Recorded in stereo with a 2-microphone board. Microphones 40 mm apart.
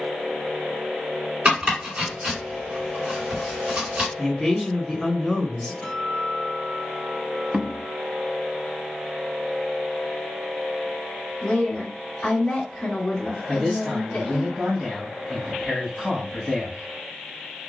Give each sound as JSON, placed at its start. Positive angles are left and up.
{"t": 1.4, "sound": "chopping", "side_deg": -25, "distance_m": 2.5}
{"t": 4.2, "sound": "a man speaking", "side_deg": 5, "distance_m": 2.0}
{"t": 5.8, "sound": "a guitar", "side_deg": 20, "distance_m": 2.0}
{"t": 7.5, "sound": "knocking", "side_deg": -20, "distance_m": 0.7}
{"t": 11.4, "sound": "a woman speaking", "side_deg": 15, "distance_m": 2.5}
{"t": 13.5, "sound": "a man speaking", "side_deg": -5, "distance_m": 1.0}